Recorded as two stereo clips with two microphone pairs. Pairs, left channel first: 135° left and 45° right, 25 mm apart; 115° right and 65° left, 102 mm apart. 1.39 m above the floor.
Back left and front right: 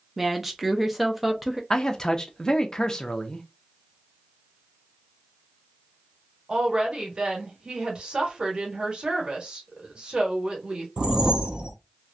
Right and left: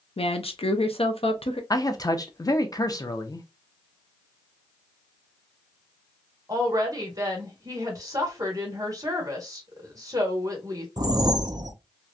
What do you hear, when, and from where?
0.2 s a woman speaking: 125° right, 0.7 m
1.7 s a man speaking: 160° right, 0.6 m
6.5 s a woman speaking: 10° left, 1.3 m
11.0 s a whoosh: 10° left, 0.6 m